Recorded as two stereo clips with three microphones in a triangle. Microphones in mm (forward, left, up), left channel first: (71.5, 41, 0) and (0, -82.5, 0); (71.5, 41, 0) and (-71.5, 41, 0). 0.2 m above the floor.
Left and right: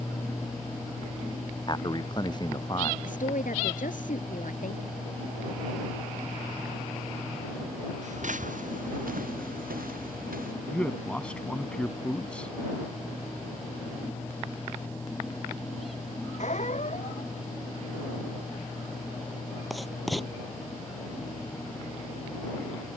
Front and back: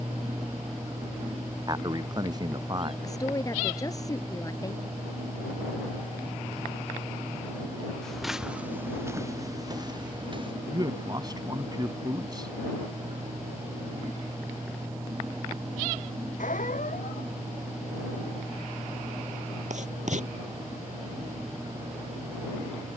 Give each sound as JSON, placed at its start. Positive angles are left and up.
{"t": 1.7, "sound": "a man speaking", "azimuth_deg": 120}
{"t": 3.0, "sound": "a woman speaking", "azimuth_deg": 65}
{"t": 8.0, "sound": "footsteps", "azimuth_deg": -85}
{"t": 10.7, "sound": "a man speaking", "azimuth_deg": 140}
{"t": 16.4, "sound": "a squeak", "azimuth_deg": 25}
{"t": 19.7, "sound": "writing", "azimuth_deg": 150}